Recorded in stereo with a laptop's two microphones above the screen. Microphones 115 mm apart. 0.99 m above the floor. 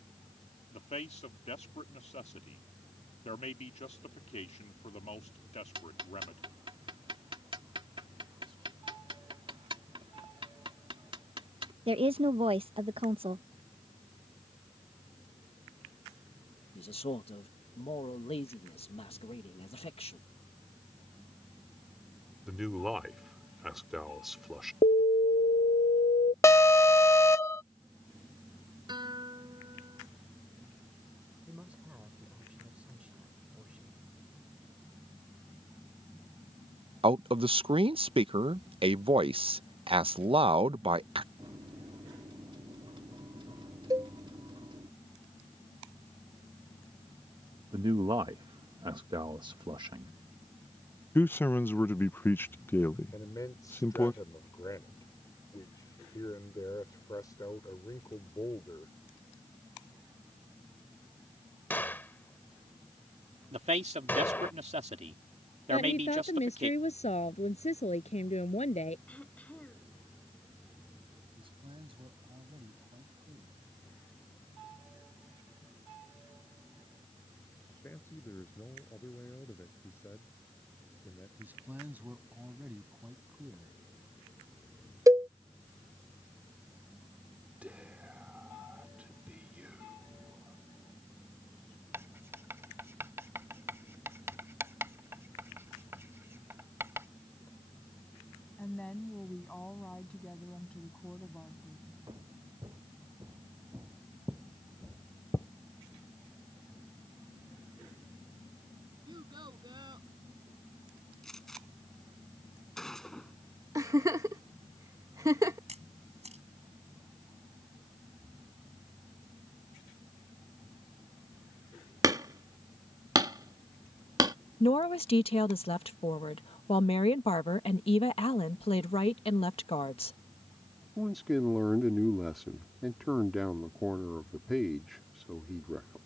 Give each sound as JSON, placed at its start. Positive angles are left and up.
{"t": 0.7, "sound": "a man speaking", "side_deg": 75}
{"t": 5.8, "sound": "ticking", "side_deg": -50}
{"t": 11.9, "sound": "a woman speaking", "side_deg": -55}
{"t": 16.8, "sound": "a man speaking", "side_deg": 60}
{"t": 22.5, "sound": "a man speaking", "side_deg": -5}
{"t": 24.8, "sound": "an alarm", "side_deg": 70}
{"t": 26.4, "sound": "an alarm", "side_deg": 25}
{"t": 28.9, "sound": "a guitar", "side_deg": -40}
{"t": 31.5, "sound": "a man speaking", "side_deg": -10}
{"t": 37.0, "sound": "a man speaking", "side_deg": -55}
{"t": 41.4, "sound": "a microwave", "side_deg": -45}
{"t": 43.9, "sound": "a cowbell", "side_deg": -30}
{"t": 47.7, "sound": "a man speaking", "side_deg": -40}
{"t": 51.1, "sound": "a man speaking", "side_deg": 20}
{"t": 53.1, "sound": "a man speaking", "side_deg": 35}
{"t": 57.9, "sound": "a whoosh", "side_deg": 10}
{"t": 61.7, "sound": "a gunshot", "side_deg": 20}
{"t": 63.5, "sound": "a man speaking", "side_deg": -75}
{"t": 65.7, "sound": "a woman speaking", "side_deg": 75}
{"t": 69.1, "sound": "throat clearing", "side_deg": 15}
{"t": 71.3, "sound": "a man speaking", "side_deg": -50}
{"t": 77.7, "sound": "a man speaking", "side_deg": 20}
{"t": 81.4, "sound": "a man speaking", "side_deg": -15}
{"t": 85.1, "sound": "a cowbell", "side_deg": -30}
{"t": 87.6, "sound": "whispering", "side_deg": -15}
{"t": 91.9, "sound": "writing", "side_deg": -20}
{"t": 98.6, "sound": "a woman speaking", "side_deg": 10}
{"t": 102.1, "sound": "footsteps", "side_deg": -40}
{"t": 109.1, "sound": "a child speaking", "side_deg": -40}
{"t": 111.2, "sound": "a gunshot", "side_deg": 5}
{"t": 113.8, "sound": "a giggle", "side_deg": -30}
{"t": 115.7, "sound": "a camera shutter", "side_deg": -70}
{"t": 122.0, "sound": "hammering", "side_deg": -35}
{"t": 124.6, "sound": "a woman speaking", "side_deg": 55}
{"t": 131.0, "sound": "a man speaking", "side_deg": 0}